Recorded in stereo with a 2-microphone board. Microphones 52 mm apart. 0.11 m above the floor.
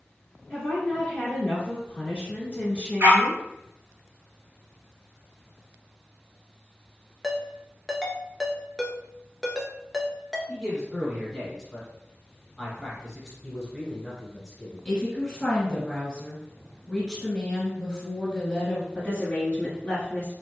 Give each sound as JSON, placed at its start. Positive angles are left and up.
{"t": 0.5, "sound": "a woman speaking", "side_deg": 20, "distance_m": 1.3}
{"t": 3.0, "sound": "a dog barking", "side_deg": -45, "distance_m": 0.8}
{"t": 7.2, "sound": "a ringtone", "side_deg": 0, "distance_m": 0.6}
{"t": 10.5, "sound": "a man speaking", "side_deg": 0, "distance_m": 1.8}
{"t": 13.4, "sound": "a man speaking", "side_deg": 10, "distance_m": 1.5}
{"t": 14.8, "sound": "a woman speaking", "side_deg": 20, "distance_m": 1.7}
{"t": 18.9, "sound": "a woman speaking", "side_deg": 15, "distance_m": 1.2}